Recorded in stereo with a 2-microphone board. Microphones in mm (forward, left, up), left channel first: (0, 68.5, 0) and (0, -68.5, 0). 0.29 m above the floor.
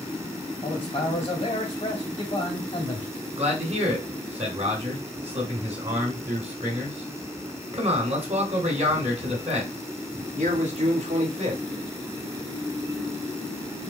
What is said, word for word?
All its powers of there expressed, defined, and limited. Glad to hear it, said Roger, slipping his arm through Springer's. Come on, let's walk over yonder to the fete. Year was June twenty-fifth.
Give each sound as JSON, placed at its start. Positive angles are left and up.
{"t": 0.6, "sound": "a man speaking", "side_deg": 40, "distance_m": 2.0}
{"t": 3.4, "sound": "a man speaking", "side_deg": -45, "distance_m": 2.5}
{"t": 10.4, "sound": "a man speaking", "side_deg": -55, "distance_m": 1.5}